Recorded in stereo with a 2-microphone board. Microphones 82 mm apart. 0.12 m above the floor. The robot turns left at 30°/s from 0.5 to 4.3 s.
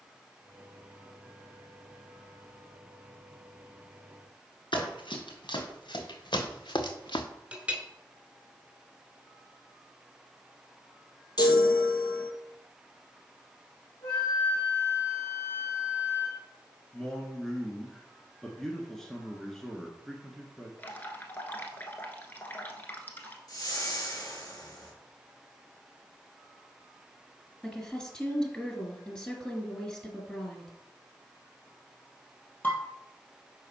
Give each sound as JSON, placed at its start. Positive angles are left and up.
{"t": 4.7, "sound": "running footsteps", "side_deg": 80, "distance_m": 3.0}
{"t": 7.5, "sound": "a clink", "side_deg": -15, "distance_m": 1.0}
{"t": 11.4, "sound": "a chime", "side_deg": 60, "distance_m": 1.0}
{"t": 14.0, "sound": "a flute", "side_deg": 60, "distance_m": 4.0}
{"t": 16.9, "sound": "a man speaking", "side_deg": 5, "distance_m": 1.3}
{"t": 20.8, "sound": "dripping", "side_deg": 25, "distance_m": 1.0}
{"t": 23.5, "sound": "a whoosh", "side_deg": 50, "distance_m": 2.5}
{"t": 27.6, "sound": "a woman speaking", "side_deg": 10, "distance_m": 1.5}
{"t": 32.6, "sound": "dishes clattering", "side_deg": 20, "distance_m": 2.5}